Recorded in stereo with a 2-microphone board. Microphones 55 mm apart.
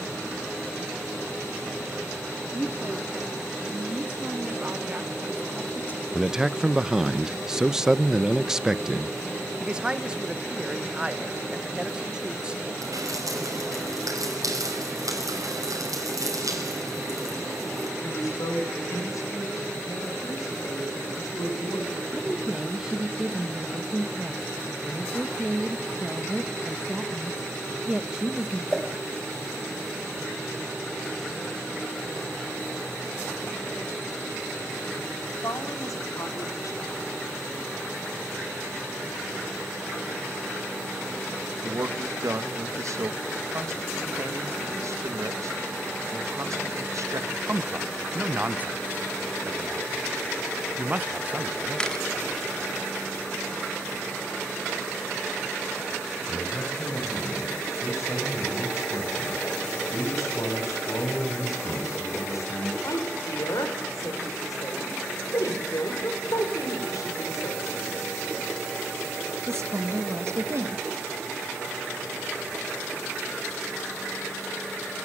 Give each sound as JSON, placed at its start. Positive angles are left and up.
{"t": 2.5, "sound": "a woman speaking", "side_deg": -30, "distance_m": 2.5}
{"t": 6.1, "sound": "a man speaking", "side_deg": -10, "distance_m": 0.6}
{"t": 9.6, "sound": "a man speaking", "side_deg": -15, "distance_m": 1.0}
{"t": 12.8, "sound": "dripping", "side_deg": -85, "distance_m": 5.0}
{"t": 18.0, "sound": "a woman speaking", "side_deg": 85, "distance_m": 9.0}
{"t": 22.1, "sound": "a woman speaking", "side_deg": -10, "distance_m": 1.3}
{"t": 28.7, "sound": "a whoosh", "side_deg": 0, "distance_m": 3.5}
{"t": 35.4, "sound": "a woman speaking", "side_deg": 85, "distance_m": 3.5}
{"t": 41.6, "sound": "a man speaking", "side_deg": -65, "distance_m": 2.0}
{"t": 47.5, "sound": "a man speaking", "side_deg": -30, "distance_m": 0.8}
{"t": 51.8, "sound": "a camera shutter", "side_deg": 15, "distance_m": 3.0}
{"t": 56.3, "sound": "a man speaking", "side_deg": 60, "distance_m": 8.5}
{"t": 62.8, "sound": "a woman speaking", "side_deg": 80, "distance_m": 5.5}
{"t": 69.5, "sound": "a woman speaking", "side_deg": -55, "distance_m": 1.8}